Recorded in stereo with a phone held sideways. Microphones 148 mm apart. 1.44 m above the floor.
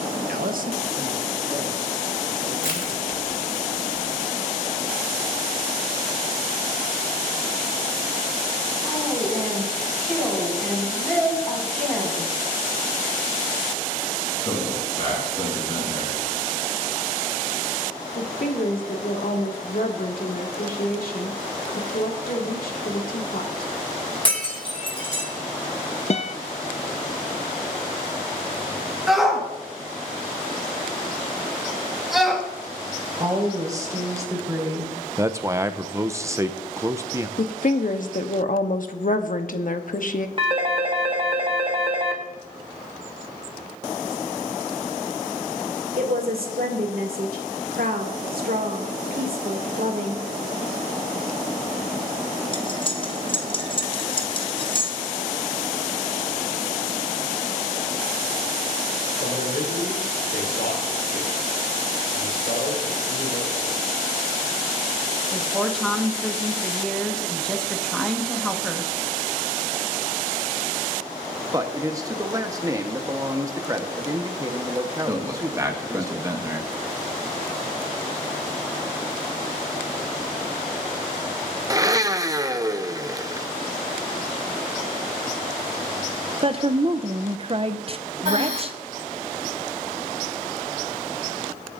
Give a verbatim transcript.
Allison? I am kill and live again. So facts represent the fingers that were almost reverent in their appreciation, the collector reached for the teapot. Always stays the grave. That's why I propose to say close beyond. With fingers that were almost reverent in their appreciation. It was a splendid message. Proud, strong, peaceful, loving. With four Tom in prison for years and just for trying to help her. But it is to the last name that belongs the credit of indicating the locality. So it must be back to Prince of Ventnor. But her mother cried, "Wretch!"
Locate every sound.
0.3 s a man speaking: 80° right, 0.9 m; by 3.4 s 20° right (ahead or behind), 4.5 m
2.6 s crushing: 70° left (ahead or behind), 2.5 m
8.8 s a woman speaking: 10° left (ahead or behind), 6 m
14.4 s a man speaking: 15° left (ahead or behind), 7.5 m
18.1 s a woman speaking: 80° left, 2.0 m
24.2 s breaking glass: 35° left (ahead or behind), 5.5 m
26.1 s a guitar: 45° left (ahead or behind), 0.5 m
29.1 s a shout: centre (ahead or behind), 1.4 m
33.2 s a woman speaking: 25° right (ahead or behind), 4.5 m
35.2 s a man speaking: 20° right (ahead or behind), 0.6 m
37.4 s a woman speaking: 65° left (ahead or behind), 1.0 m
40.4 s a phone ringing: 35° right (ahead or behind), 1.5 m
46.0 s a woman speaking: 85° right, 2 m
52.5 s cutlery clinking: 35° left (ahead or behind), 1.0 m
59.2 s a man speaking: 80° left, 3 m
65.3 s a woman speaking: 5° left (ahead or behind), 1.5 m
71.5 s a man speaking: 25° right (ahead or behind), 1.1 m
75.1 s a man speaking: 20° right (ahead or behind), 1.4 m
81.7 s a blender: 25° right (ahead or behind), 0.6 m
86.4 s a woman speaking: 40° right (ahead or behind), 0.6 m
88.2 s breathing: 50° right (ahead or behind), 2 m